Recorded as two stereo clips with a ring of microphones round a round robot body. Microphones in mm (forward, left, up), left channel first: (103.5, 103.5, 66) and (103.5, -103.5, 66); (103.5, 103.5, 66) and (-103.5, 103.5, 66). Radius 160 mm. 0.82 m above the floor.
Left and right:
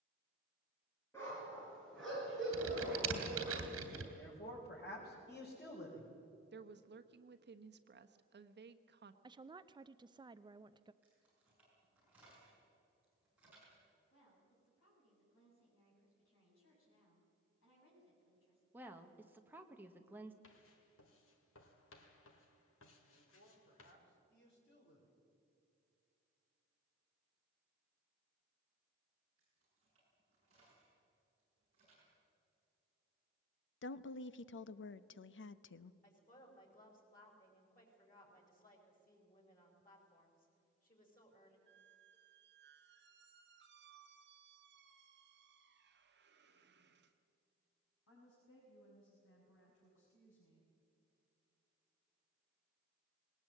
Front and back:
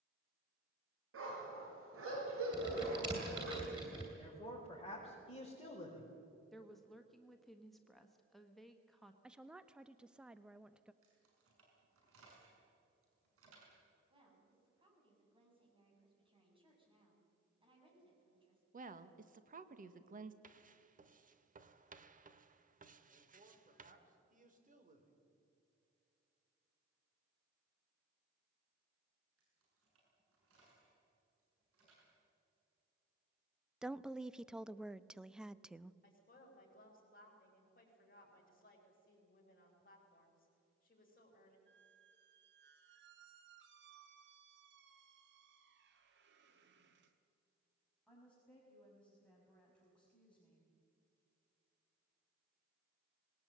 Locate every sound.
1.1 s a dog barking: 170° left, 7.5 m; by 3.5 s 165° right, 5.5 m
2.5 s typing on a keyboard: 105° right, 2.5 m
4.1 s a man speaking: 65° left, 5 m
6.5 s a woman speaking: 90° right, 1.2 m
9.2 s a woman speaking: 100° right, 0.6 m
11.0 s keys jangling: 175° right, 5.5 m
14.1 s a woman speaking: 115° left, 8.5 m
18.7 s a woman speaking: 165° right, 1.2 m
20.4 s writing: 130° left, 1.3 m
23.1 s a man speaking: 130° left, 4 m
29.4 s keys jangling: 155° right, 7.5 m
33.8 s a woman speaking: 95° left, 0.8 m
36.0 s a woman speaking: 45° left, 5 m
41.7 s a squeak: 135° right, 0.9 m
48.1 s a woman speaking: 85° left, 5.5 m